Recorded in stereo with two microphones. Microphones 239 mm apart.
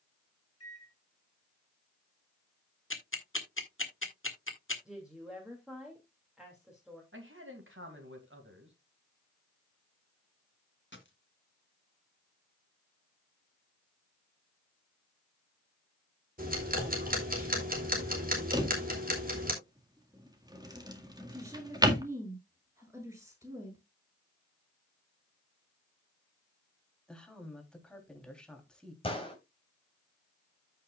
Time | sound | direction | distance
0.6 | a microwave | 80° left | 2.5 m
2.9 | ticking | 60° left (ahead or behind) | 1.8 m
4.8 | a woman speaking | 5° right (ahead or behind) | 2.5 m
7.1 | a man speaking | 55° right (ahead or behind) | 2 m
10.9 | a dropped coin | 50° left (ahead or behind) | 2.0 m
16.4 | ticking | 35° right (ahead or behind) | 3 m
18.5 | a drawer | 15° right (ahead or behind) | 1.7 m
21.3 | a woman speaking | 15° right (ahead or behind) | 6.5 m
27.1 | a woman speaking | 5° left (ahead or behind) | 3 m
29.0 | a gunshot | 20° left (ahead or behind) | 3 m